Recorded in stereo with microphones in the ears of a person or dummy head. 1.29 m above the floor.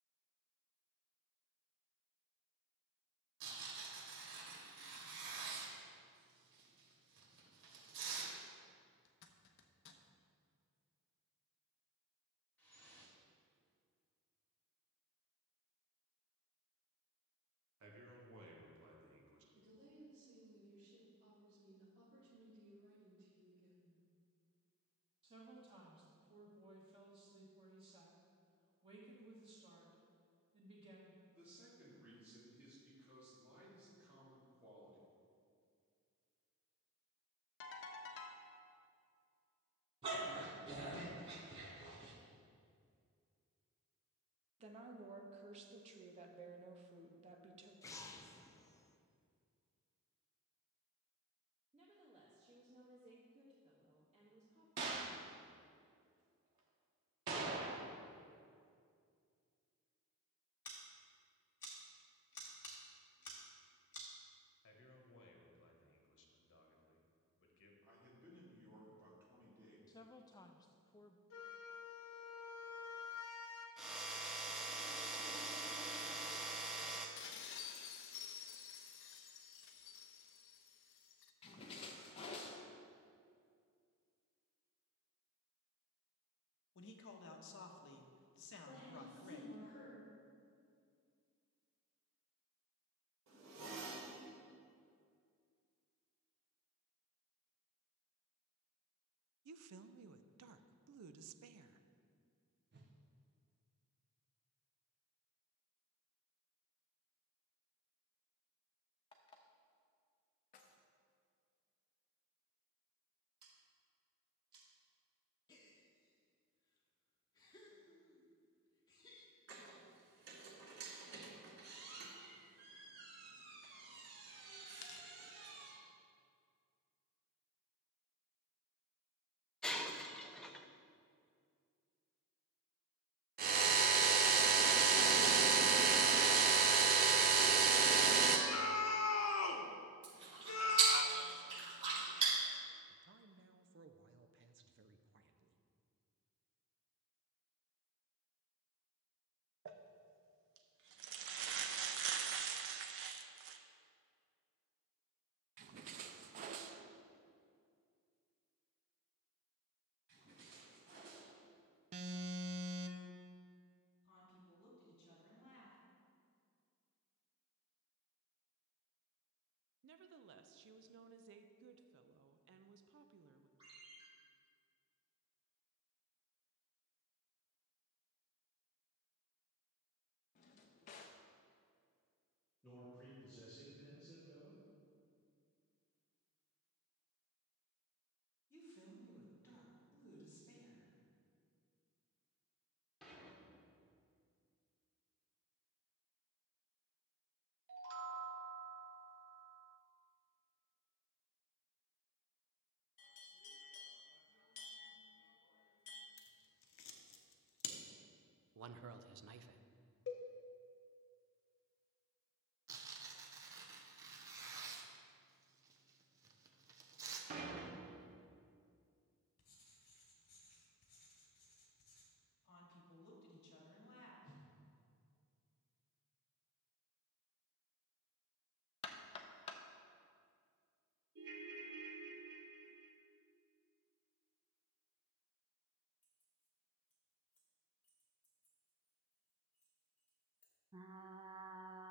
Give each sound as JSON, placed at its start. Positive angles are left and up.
{"t": 3.4, "sound": "tearing paper", "side_deg": -75, "distance_m": 3.0}
{"t": 9.1, "sound": "a zipper", "side_deg": 60, "distance_m": 0.8}
{"t": 12.6, "sound": "dripping", "side_deg": 10, "distance_m": 1.3}
{"t": 17.8, "sound": "a man speaking", "side_deg": -70, "distance_m": 1.8}
{"t": 19.5, "sound": "a woman speaking", "side_deg": -40, "distance_m": 3.0}
{"t": 25.2, "sound": "a woman speaking", "side_deg": -30, "distance_m": 1.6}
{"t": 31.3, "sound": "a man speaking", "side_deg": -10, "distance_m": 2.0}
{"t": 37.6, "sound": "a ringtone", "side_deg": 75, "distance_m": 1.0}
{"t": 40.0, "sound": "a dog barking", "side_deg": -30, "distance_m": 3.0}
{"t": 44.6, "sound": "a woman speaking", "side_deg": -35, "distance_m": 1.2}
{"t": 47.8, "sound": "an explosion", "side_deg": 15, "distance_m": 0.5}
{"t": 51.7, "sound": "a woman speaking", "side_deg": -35, "distance_m": 1.7}
{"t": 54.8, "sound": "a gunshot", "side_deg": -25, "distance_m": 0.8}
{"t": 60.6, "sound": "scissors", "side_deg": 15, "distance_m": 1.0}
{"t": 64.6, "sound": "a man speaking", "side_deg": 70, "distance_m": 1.5}
{"t": 67.8, "sound": "a man speaking", "side_deg": -15, "distance_m": 3.0}
{"t": 69.9, "sound": "a woman speaking", "side_deg": 15, "distance_m": 0.6}
{"t": 71.3, "sound": "a flute", "side_deg": 75, "distance_m": 0.9}
{"t": 73.8, "sound": "a drill", "side_deg": -5, "distance_m": 0.7}
{"t": 77.2, "sound": "dishes clattering", "side_deg": 65, "distance_m": 0.7}
{"t": 81.4, "sound": "a splash", "side_deg": 30, "distance_m": 0.9}
{"t": 86.8, "sound": "a man speaking", "side_deg": 70, "distance_m": 1.1}
{"t": 88.7, "sound": "a woman speaking", "side_deg": 40, "distance_m": 3.5}
{"t": 93.3, "sound": "a zipper", "side_deg": -80, "distance_m": 3.0}
{"t": 99.5, "sound": "a woman speaking", "side_deg": -85, "distance_m": 0.6}
{"t": 102.7, "sound": "a whoosh", "side_deg": -50, "distance_m": 0.9}
{"t": 109.1, "sound": "an alarm clock", "side_deg": 30, "distance_m": 0.8}
{"t": 110.5, "sound": "keys jangling", "side_deg": 45, "distance_m": 0.8}
{"t": 113.4, "sound": "scissors", "side_deg": -25, "distance_m": 2.5}
{"t": 115.5, "sound": "a gasp", "side_deg": 25, "distance_m": 1.2}
{"t": 119.5, "sound": "a squeak", "side_deg": -60, "distance_m": 2.5}
{"t": 124.8, "sound": "tearing paper", "side_deg": 50, "distance_m": 0.6}
{"t": 129.6, "sound": "breaking glass", "side_deg": 5, "distance_m": 0.6}
{"t": 133.4, "sound": "a drill", "side_deg": -45, "distance_m": 0.8}
{"t": 138.5, "sound": "a scream", "side_deg": 70, "distance_m": 0.8}
{"t": 140.0, "sound": "chewing", "side_deg": -35, "distance_m": 3.5}
{"t": 142.9, "sound": "a man speaking", "side_deg": -55, "distance_m": 0.5}
{"t": 149.7, "sound": "crumpling", "side_deg": -65, "distance_m": 0.7}
{"t": 155.6, "sound": "a splash", "side_deg": -40, "distance_m": 0.6}
{"t": 160.1, "sound": "a splash", "side_deg": -60, "distance_m": 3.0}
{"t": 161.9, "sound": "an alarm", "side_deg": -35, "distance_m": 0.7}
{"t": 164.0, "sound": "a woman speaking", "side_deg": 60, "distance_m": 2.5}
{"t": 169.8, "sound": "a woman speaking", "side_deg": -70, "distance_m": 0.5}
{"t": 173.6, "sound": "a ringtone", "side_deg": -30, "distance_m": 3.5}
{"t": 180.3, "sound": "a drawer", "side_deg": 35, "distance_m": 0.6}
{"t": 182.6, "sound": "a man speaking", "side_deg": 10, "distance_m": 2.5}
{"t": 188.5, "sound": "a woman speaking", "side_deg": 15, "distance_m": 3.0}
{"t": 193.0, "sound": "dishes clattering", "side_deg": 0, "distance_m": 2.0}
{"t": 197.7, "sound": "a chime", "side_deg": -70, "distance_m": 0.7}
{"t": 203.0, "sound": "a bell", "side_deg": 55, "distance_m": 0.7}
{"t": 206.2, "sound": "scissors", "side_deg": 70, "distance_m": 0.9}
{"t": 208.6, "sound": "a man speaking", "side_deg": -80, "distance_m": 0.6}
{"t": 210.1, "sound": "a cowbell", "side_deg": 60, "distance_m": 1.0}
{"t": 212.7, "sound": "tearing paper", "side_deg": -15, "distance_m": 0.9}
{"t": 217.3, "sound": "dishes clattering", "side_deg": -45, "distance_m": 1.3}
{"t": 219.4, "sound": "writing", "side_deg": 50, "distance_m": 2.0}
{"t": 222.4, "sound": "a woman speaking", "side_deg": 60, "distance_m": 2.0}
{"t": 224.2, "sound": "a whoosh", "side_deg": 45, "distance_m": 2.5}
{"t": 228.8, "sound": "knocking", "side_deg": 35, "distance_m": 0.7}
{"t": 231.2, "sound": "a ringtone", "side_deg": -60, "distance_m": 1.6}
{"t": 236.0, "sound": "keys jangling", "side_deg": 10, "distance_m": 2.5}
{"t": 240.7, "sound": "frying", "side_deg": -25, "distance_m": 0.5}